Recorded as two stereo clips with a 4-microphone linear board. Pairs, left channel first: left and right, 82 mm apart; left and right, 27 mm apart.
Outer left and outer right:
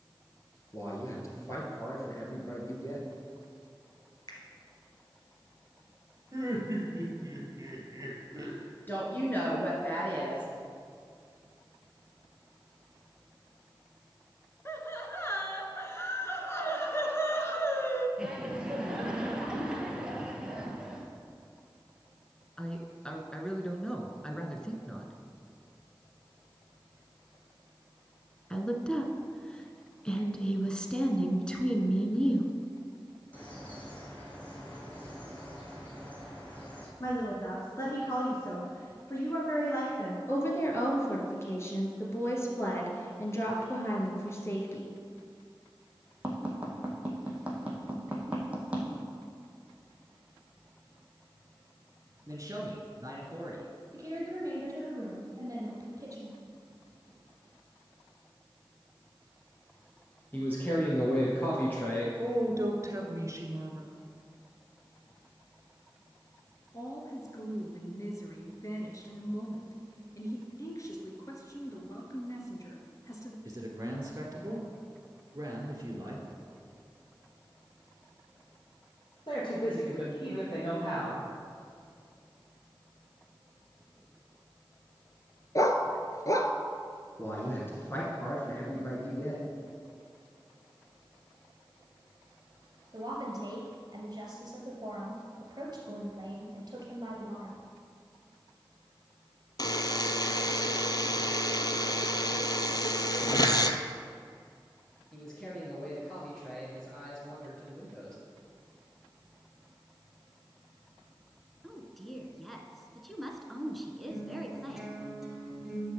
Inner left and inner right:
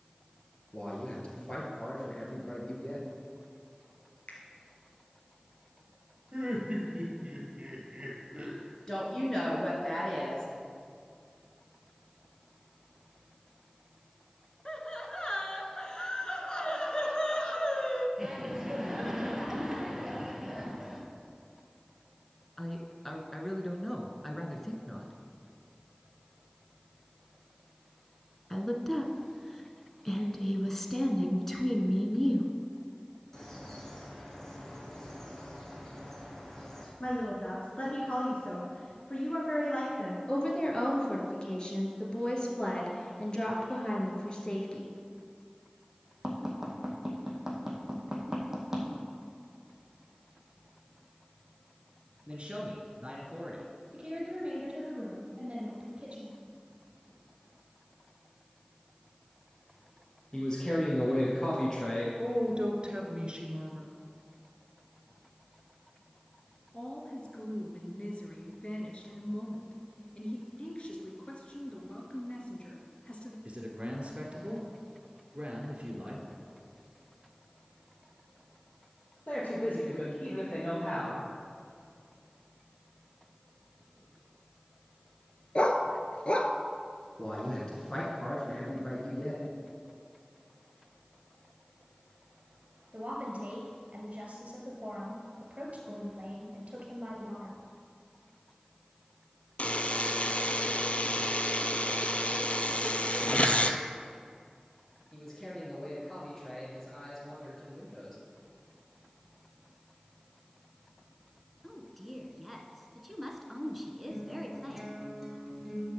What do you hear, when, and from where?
0.7 s a man speaking: 40° left (ahead or behind), 2.5 m
4.3 s a finger snap: 50° left (ahead or behind), 2 m
6.3 s laughter: 40° right (ahead or behind), 2.5 m
8.9 s a woman speaking: 20° left (ahead or behind), 2 m
14.7 s laughter: 30° left (ahead or behind), 1.2 m
18.2 s laughter: 10° right (ahead or behind), 1.9 m
22.6 s a man speaking: 10° left (ahead or behind), 1.1 m
28.5 s a woman speaking: 10° left (ahead or behind), 1.1 m
33.3 s a bird: 15° left (ahead or behind), 2.5 m
37.0 s a woman speaking: 35° left (ahead or behind), 1.8 m
40.3 s a woman speaking: 30° left (ahead or behind), 1.9 m
46.2 s tapping: 15° right (ahead or behind), 2.0 m
52.3 s a man speaking: 40° right (ahead or behind), 2.0 m
53.9 s a woman speaking: 40° right (ahead or behind), 4 m
60.3 s a man speaking: 20° left (ahead or behind), 2.5 m
62.2 s a woman speaking: 35° right (ahead or behind), 1.5 m
66.7 s a woman speaking: 40° left (ahead or behind), 1.5 m
73.5 s a man speaking: 40° right (ahead or behind), 1.9 m
79.3 s a man speaking: 60° left (ahead or behind), 3.5 m
85.5 s a dog barking: 40° left (ahead or behind), 0.7 m
87.2 s a man speaking: 25° left (ahead or behind), 1.7 m
92.9 s a woman speaking: 50° right (ahead or behind), 1.8 m
99.6 s a buzzer: 50° left (ahead or behind), 0.6 m
105.1 s a man speaking: 10° left (ahead or behind), 3 m
111.6 s a woman speaking: centre (ahead or behind), 1.1 m
114.1 s a guitar: 5° right (ahead or behind), 1.7 m